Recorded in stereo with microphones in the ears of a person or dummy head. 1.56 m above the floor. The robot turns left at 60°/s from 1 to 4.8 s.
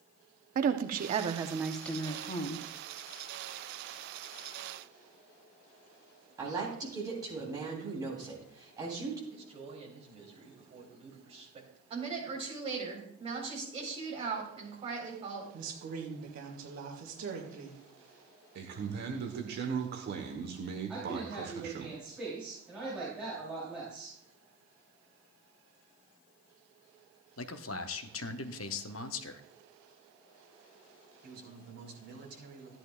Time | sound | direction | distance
0.6 | a woman speaking | 135° right | 0.9 m
6.4 | a woman speaking | 20° right (ahead or behind) | 3.5 m
9.3 | a man speaking | 35° right (ahead or behind) | 3.5 m
11.9 | a woman speaking | 30° right (ahead or behind) | 4.5 m
15.5 | a woman speaking | 80° right | 2.5 m
18.6 | a man speaking | 55° right (ahead or behind) | 1.3 m
20.9 | a woman speaking | 5° right (ahead or behind) | 3.5 m
27.4 | a man speaking | 75° left (ahead or behind) | 0.8 m
31.2 | a man speaking | 65° right (ahead or behind) | 3.5 m